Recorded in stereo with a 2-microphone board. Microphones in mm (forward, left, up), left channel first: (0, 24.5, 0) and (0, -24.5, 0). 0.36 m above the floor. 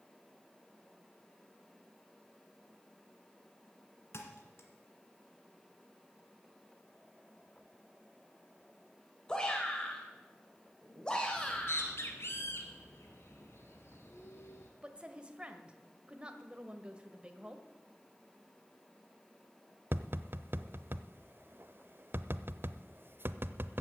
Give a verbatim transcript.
But said his friend, could not the little one go through the big hole?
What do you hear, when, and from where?
4.1 s a thud: 60° left (ahead or behind), 2.0 m
9.3 s a shout: 15° left (ahead or behind), 1.9 m
11.3 s a bird: 55° left (ahead or behind), 2.0 m
14.8 s a woman speaking: 20° right (ahead or behind), 1.3 m
19.9 s tapping: 50° right (ahead or behind), 0.5 m